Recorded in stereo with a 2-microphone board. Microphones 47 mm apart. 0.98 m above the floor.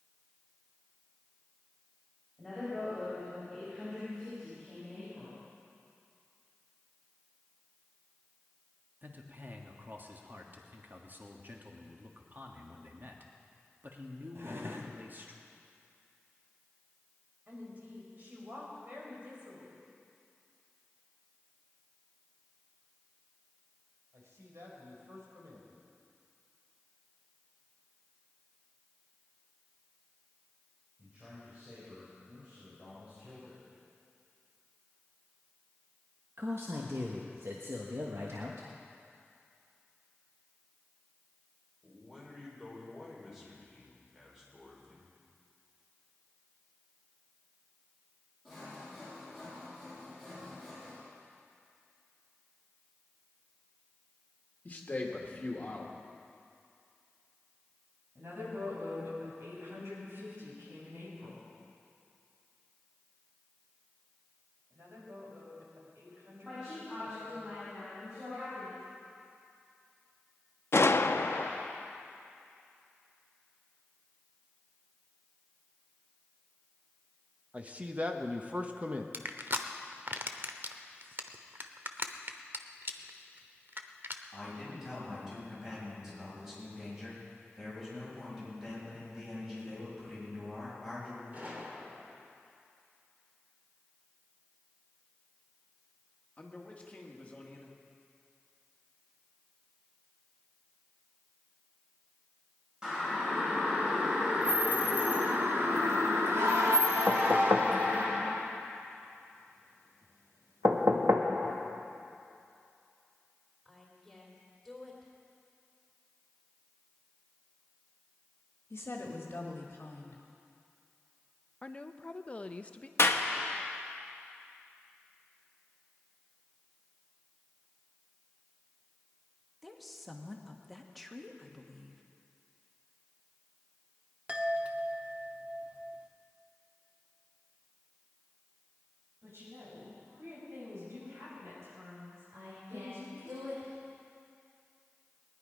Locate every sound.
2.4 s a woman speaking: 10° right (ahead or behind), 5.5 m; by 5.3 s 5° right (ahead or behind), 7 m
9.0 s a man speaking: 40° right (ahead or behind), 1.4 m
14.3 s a drawer: 55° right (ahead or behind), 1.5 m
17.5 s a woman speaking: 40° right (ahead or behind), 4.5 m
24.1 s a man speaking: 85° right, 3.5 m
31.0 s a man speaking: 30° right (ahead or behind), 4.5 m
36.4 s a man speaking: 60° right (ahead or behind), 1.2 m
41.8 s a man speaking: 10° right (ahead or behind), 4.5 m
48.5 s sawing: 5° right (ahead or behind), 7 m
54.6 s a man speaking: 30° left (ahead or behind), 2.0 m
58.1 s a woman speaking: 60° right (ahead or behind), 7 m
64.7 s a woman speaking: 70° right (ahead or behind), 5.5 m
66.4 s a woman speaking: 20° right (ahead or behind), 6.5 m
70.7 s a gunshot: 60° left (ahead or behind), 0.5 m
77.5 s a man speaking: 30° right (ahead or behind), 0.9 m
79.1 s crushing: 50° right (ahead or behind), 0.8 m
84.3 s a man speaking: 10° right (ahead or behind), 7 m
91.3 s a gunshot: 30° right (ahead or behind), 2 m
96.4 s a man speaking: 25° left (ahead or behind), 1.9 m
102.8 s a siren: 20° right (ahead or behind), 5.5 m; by 108.1 s 35° right (ahead or behind), 3.5 m
107.1 s knocking: 70° right (ahead or behind), 1.3 m
113.7 s a woman speaking: centre (ahead or behind), 3 m
118.7 s a woman speaking: 50° left (ahead or behind), 1.6 m
121.6 s a woman speaking: 30° left (ahead or behind), 0.7 m
123.0 s a clap: 60° left (ahead or behind), 1.0 m
129.6 s a woman speaking: centre (ahead or behind), 1.3 m
134.3 s a chime: 25° right (ahead or behind), 0.9 m
139.2 s a woman speaking: 65° right (ahead or behind), 5.5 m
142.3 s a woman speaking: 70° right (ahead or behind), 5 m